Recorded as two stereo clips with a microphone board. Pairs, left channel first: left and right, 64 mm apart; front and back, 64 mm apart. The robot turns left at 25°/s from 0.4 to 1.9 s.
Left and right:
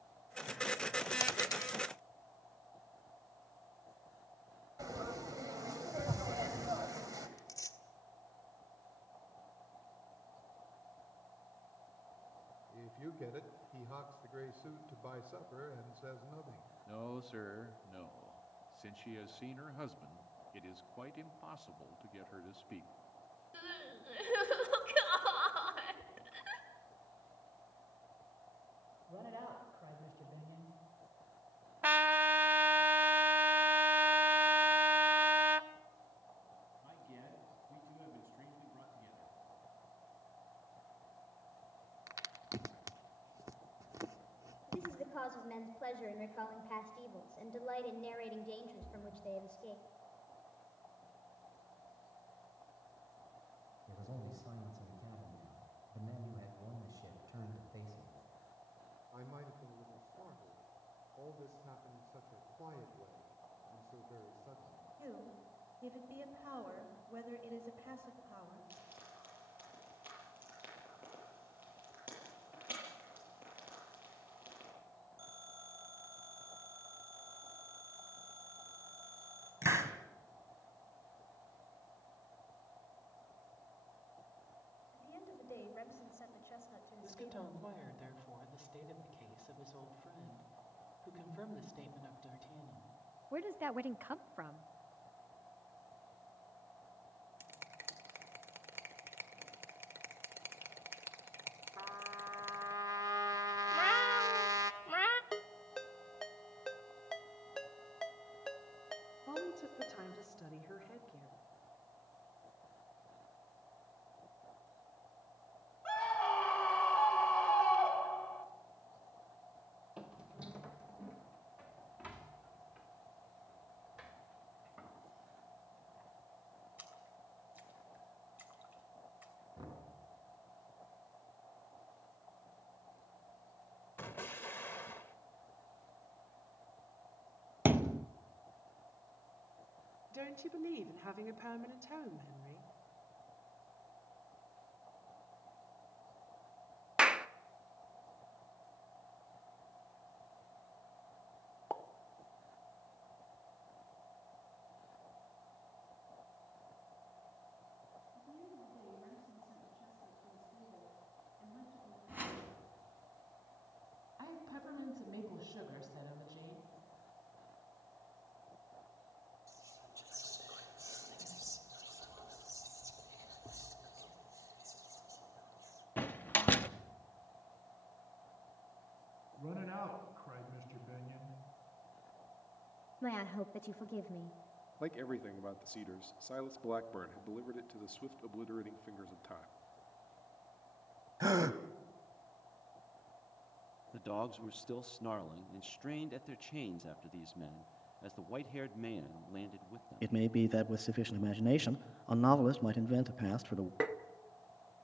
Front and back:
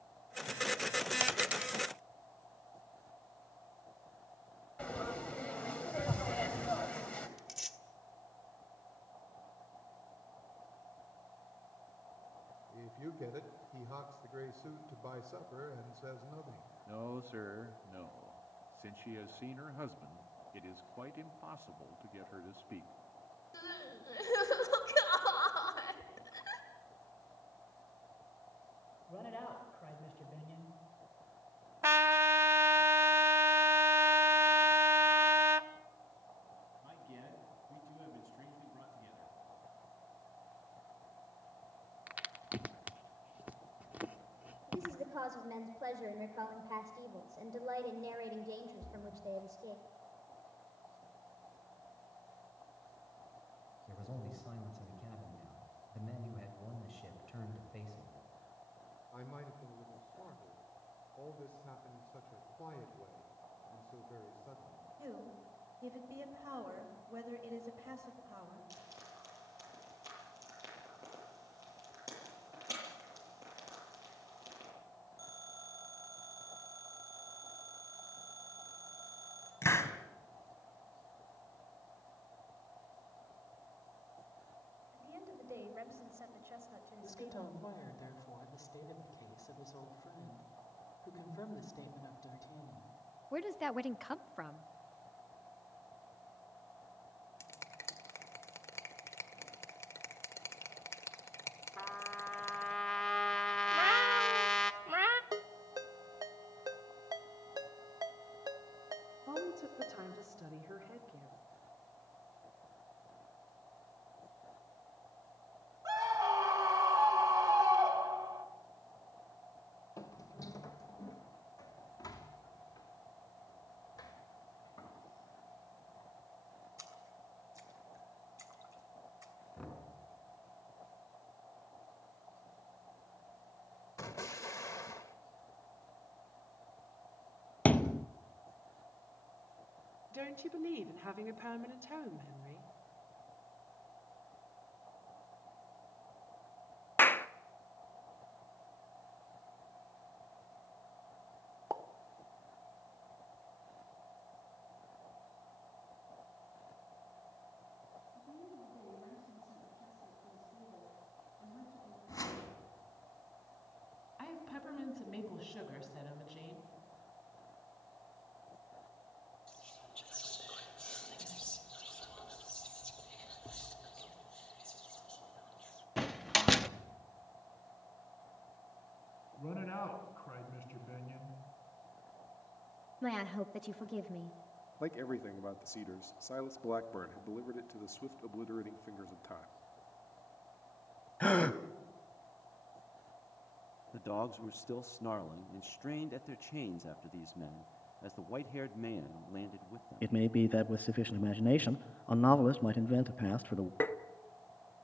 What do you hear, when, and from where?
1.2 s a dropped coin: 120° left, 1.5 m; by 1.8 s 105° left, 1.5 m
4.8 s frying: 70° right, 3 m
7.4 s tearing paper: 100° left, 1.3 m
12.7 s a man speaking: 150° right, 1.7 m
16.9 s a man speaking: 170° right, 1.1 m
23.5 s crying: 20° right, 2.5 m
29.1 s a man speaking: 75° right, 3.5 m
31.8 s a trumpet: 145° right, 0.7 m
36.8 s a man speaking: 140° right, 5 m
42.1 s a crack: 115° right, 0.8 m
44.7 s a woman speaking: 160° left, 1.8 m
48.8 s a splash: 115° right, 1.2 m
53.9 s a man speaking: 90° right, 3.5 m
59.1 s a man speaking: 65° right, 2.0 m
65.0 s a woman speaking: 140° right, 4 m
68.7 s frying: 145° right, 9 m
75.2 s a phone ringing: 40° right, 5 m
79.6 s a hiss: 45° right, 1.9 m
84.9 s a woman speaking: 145° left, 4 m
87.0 s a woman speaking: 15° right, 3 m
93.3 s a woman speaking: 90° right, 0.6 m
97.4 s a finger snap: 40° right, 1.8 m
101.8 s a trumpet: 85° right, 1.6 m
103.7 s a cat meowing: 140° left, 0.5 m
105.3 s a ringtone: 170° left, 0.8 m
109.3 s a woman speaking: straight behind, 2 m
115.8 s a scream: 165° left, 3 m
120.0 s footsteps: 15° right, 1.1 m; by 126.1 s 20° right, 6.5 m
126.8 s a splash: 150° right, 3 m
129.6 s knocking: 80° right, 5.5 m
134.0 s an explosion: 35° left, 0.9 m
137.7 s a thud: 55° right, 0.8 m
140.1 s a woman speaking: 130° right, 1.5 m
147.0 s a clap: 25° right, 0.5 m
151.7 s a pop: 150° left, 1.0 m
158.2 s a woman speaking: 35° right, 7.5 m
162.1 s a whoosh: 30° right, 3.5 m
164.2 s a woman speaking: 85° right, 5.5 m
169.5 s whispering: 75° right, 2 m
176.0 s a door slam: 85° left, 0.7 m
179.4 s a man speaking: 55° right, 5.5 m
183.0 s a woman speaking: 90° left, 0.9 m
184.8 s a man speaking: 25° left, 1.1 m
191.2 s a gasp: 70° right, 1.0 m
193.9 s a man speaking: 15° left, 0.7 m
200.0 s a man speaking: straight ahead, 0.6 m
203.8 s tapping: 25° right, 1.0 m